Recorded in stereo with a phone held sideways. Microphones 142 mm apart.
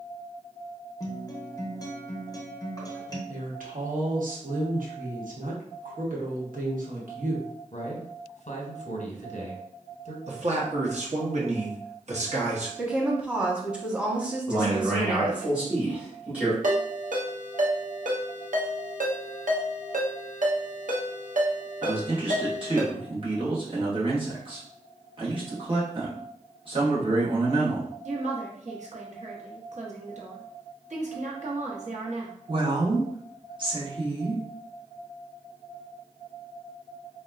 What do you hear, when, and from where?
1.0 s a guitar: 30° left (ahead or behind), 0.7 m
3.3 s a woman speaking: 85° right, 1.0 m
7.7 s a man speaking: 55° left (ahead or behind), 0.7 m
10.3 s a man speaking: 60° right (ahead or behind), 0.9 m
12.8 s a woman speaking: 10° right (ahead or behind), 0.8 m
14.5 s a man speaking: 10° right (ahead or behind), 1.7 m
16.6 s a ringtone: 75° right (ahead or behind), 0.7 m
21.8 s a man speaking: 40° right (ahead or behind), 1.3 m
28.1 s a woman speaking: 60° right (ahead or behind), 0.8 m
32.5 s a woman speaking: 35° right (ahead or behind), 1.2 m